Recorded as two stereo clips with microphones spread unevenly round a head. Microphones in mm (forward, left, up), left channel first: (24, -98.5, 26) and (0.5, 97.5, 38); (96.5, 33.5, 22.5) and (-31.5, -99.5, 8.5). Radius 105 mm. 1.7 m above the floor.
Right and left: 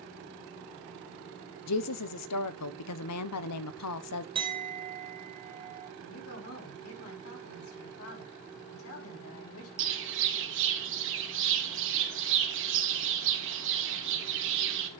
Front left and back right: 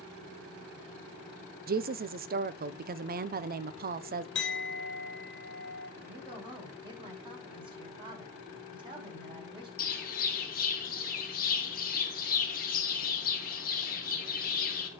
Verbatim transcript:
Jesus is historical because a man by the name of Paul says, "You go home, give my compliments to your father, and tell him that I wish..."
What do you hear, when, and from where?
1.7 s a woman speaking: 95° right, 0.8 m
4.3 s a clink: 35° left, 1.5 m
6.0 s a woman speaking: 70° right, 7 m
9.8 s a bird: 85° left, 1.5 m